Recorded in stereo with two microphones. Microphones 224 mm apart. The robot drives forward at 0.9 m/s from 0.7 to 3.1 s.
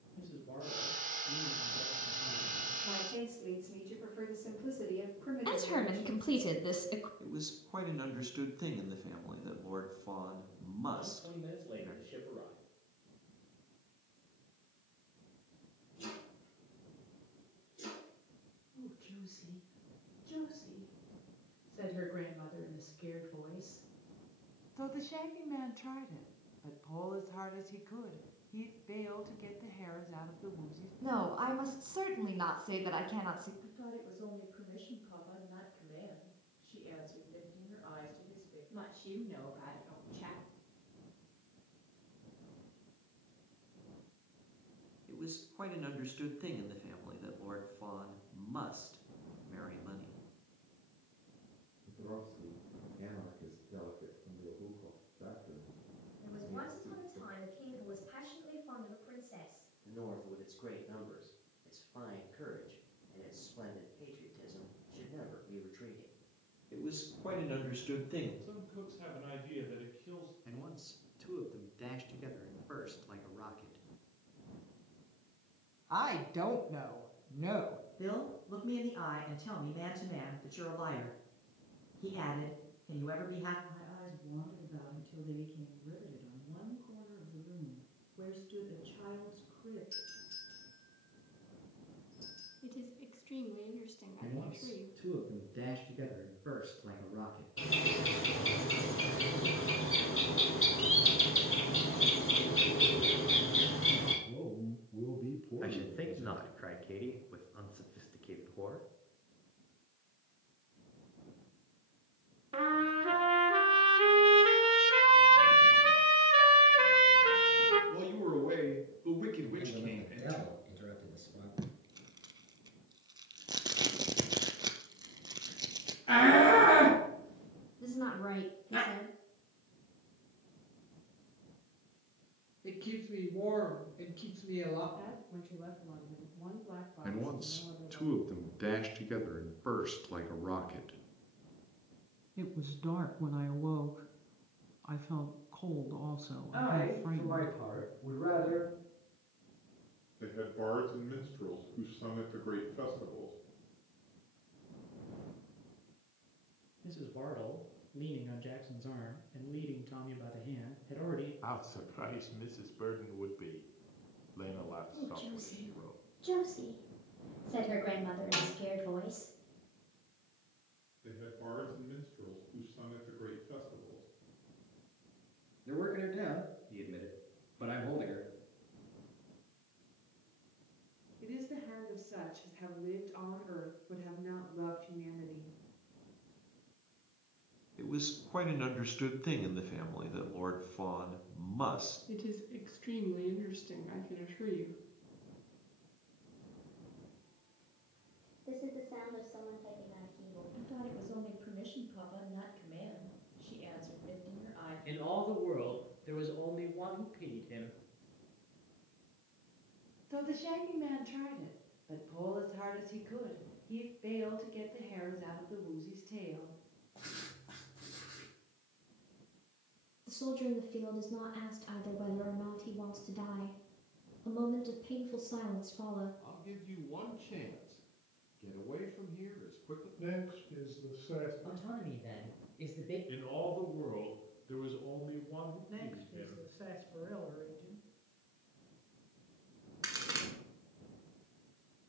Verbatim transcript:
As Herman completed this It was quite an understood thing in the family that Lord Fawn must. So the Shaggy Man tried it, but pull as hard as he could, he failed to get the hairs out of the Woozy's. No, I must certainly not say that I cannot see. I thought it was only permission, Papa, not command, she answered, lifting her eyes to his face. Much you know about it, old chap. It was quite an understood thing in the family that Lord Fawn must marry money. Petrovsky, anarchist delegate from the Obukhov factory. There was once upon a time a king who was passionately fond of a princess. The North, with its great numbers, its fine courage, and its splendid patriotism, should never be retreating. It was quite an understood thing. Some cooks have an idea that it kills. And once, two of them dashed together and burst like a rocket. I don't know. No. Bill, look me in the eye and tell me, man to man, that you're a liar. He added, can you ever be happy? My eyes wandered about until they became riveted on one corner of the room, where stood a child's crib. It is extremely interesting, I can assure you. Two of them dashed together and burst like a rocket. Rome will be poor. I should think not, cried Katie, with unsophisticated horror. While you were away, the Wicked Witch came and... Devil interrupted the spot. Ah! This is not right, he ah. said. It keeps me warm. It keeps me alive. When she left London, one black box... And once, two of them dashed together and burst like a rocket. It was dark when I awoke. I felt cold also. I, for my part, would rather... They had bards and minstrels who sung at the great festivals. Missus Bartle, leaning on Jackson's arm and leading Tommy by the hand, had already... How surprised Missus Burden would be. Lena laughed oh, softly Josie. as she wrote. Josie, said her grandmother in a scared voice. They had bards and minstrels who sung at the great festivals. They're working her down, he admitted, but I'm holding her. It is the hand of such as have lived on earth but have not loved humanity. It was quite an understood thing in the family that Lord Fawn must. It is extremely interesting, I can assure you. This is the sound of someone typing on a keyboard. I thought it was only permission, Papa, not command, she answered, lifting her eyes. In all the world, there was only one who pitied him. So the Shaggy Man tried it, but pull as hard as he could, he failed to get the hairs out of the Woozy's tail. The soldier in the field is not asked either whether or not he wants to die. A moment of painful silence followed. I'll give you one chance. Get away from here as quickly. Next is the set. Autonomy, then, is the big... In all the world, there was only one who Next is him. the sarsaparilla region.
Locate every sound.
0.2 s a man speaking: 70° left (ahead or behind), 4.5 m; by 2.7 s 60° left (ahead or behind), 5 m
2.8 s a woman speaking: 5° right (ahead or behind), 5 m
5.5 s a woman speaking: 20° left (ahead or behind), 1.1 m
7.2 s a man speaking: 15° right (ahead or behind), 1.3 m
10.9 s a man speaking: 20° right (ahead or behind), 5 m
16.0 s chopping: 60° left (ahead or behind), 5.5 m
18.7 s a woman speaking: 45° left (ahead or behind), 6 m
24.8 s a woman speaking: 15° left (ahead or behind), 1.1 m
31.0 s a woman speaking: 20° right (ahead or behind), 1.3 m
33.6 s a woman speaking: 75° left (ahead or behind), 6.5 m
38.7 s a woman speaking: 10° left (ahead or behind), 5 m
45.1 s a man speaking: 10° right (ahead or behind), 1.5 m
51.9 s a man speaking: 30° right (ahead or behind), 3 m
56.2 s a man speaking: 35° left (ahead or behind), 6 m
59.9 s a man speaking: 20° left (ahead or behind), 6 m
66.7 s a man speaking: 25° left (ahead or behind), 2.5 m
68.4 s a man speaking: 30° right (ahead or behind), 4 m
70.5 s a man speaking: centre (ahead or behind), 1.8 m
75.9 s a woman speaking: 15° right (ahead or behind), 1.2 m
78.0 s a man speaking: 15° left (ahead or behind), 1.7 m
83.7 s a woman speaking: 60° right (ahead or behind), 3.5 m
89.9 s a doorbell: 45° left (ahead or behind), 6 m
92.6 s a woman speaking: 30° left (ahead or behind), 1.2 m
94.2 s a man speaking: 60° right (ahead or behind), 2.5 m
97.6 s a bird: 70° left (ahead or behind), 1.7 m
104.2 s a man speaking: 10° left (ahead or behind), 2.5 m
105.6 s a man speaking: 5° left (ahead or behind), 1.6 m
112.5 s a trumpet: 25° right (ahead or behind), 1.4 m
117.9 s a man speaking: 35° right (ahead or behind), 2 m
119.4 s a man speaking: 50° right (ahead or behind), 3 m
121.6 s tape being pulled: 20° right (ahead or behind), 0.6 m
126.1 s a shout: 25° left (ahead or behind), 3.5 m
127.8 s a woman speaking: 20° left (ahead or behind), 1.2 m
132.6 s a woman speaking: 15° left (ahead or behind), 3.5 m
134.9 s a woman speaking: 5° right (ahead or behind), 4 m
137.0 s a man speaking: centre (ahead or behind), 1.5 m
142.4 s a woman speaking: 10° right (ahead or behind), 1.1 m
146.5 s a man speaking: 70° left (ahead or behind), 6.5 m
150.2 s a man speaking: 50° left (ahead or behind), 5.5 m
156.8 s a man speaking: 65° left (ahead or behind), 3 m
161.4 s a man speaking: 15° left (ahead or behind), 1.1 m
164.9 s a woman speaking: 25° left (ahead or behind), 4.5 m
168.3 s a snare drum: 30° left (ahead or behind), 6 m
171.0 s a man speaking: 45° right (ahead or behind), 3 m
175.7 s a man speaking: 30° right (ahead or behind), 1.7 m
181.2 s a woman speaking: 45° right (ahead or behind), 3 m
187.8 s a man speaking: 5° left (ahead or behind), 1.4 m
192.1 s a woman speaking: 35° left (ahead or behind), 1.8 m
196.9 s typing on a keyboard: 20° right (ahead or behind), 3.5 m
200.5 s a woman speaking: 30° right (ahead or behind), 4.5 m
204.8 s a man speaking: 45° left (ahead or behind), 2.5 m
210.1 s a woman speaking: 10° right (ahead or behind), 3.5 m
216.9 s writing: 20° left (ahead or behind), 5 m
220.1 s a woman speaking: 25° left (ahead or behind), 2 m
226.2 s a man speaking: 30° left (ahead or behind), 1.3 m
230.0 s a man speaking: 30° left (ahead or behind), 3.5 m
231.4 s a man speaking: 10° left (ahead or behind), 2.5 m
233.1 s a man speaking: 20° left (ahead or behind), 2.5 m
235.7 s a man speaking: 10° right (ahead or behind), 1.9 m
239.8 s a crack: 15° right (ahead or behind), 1.7 m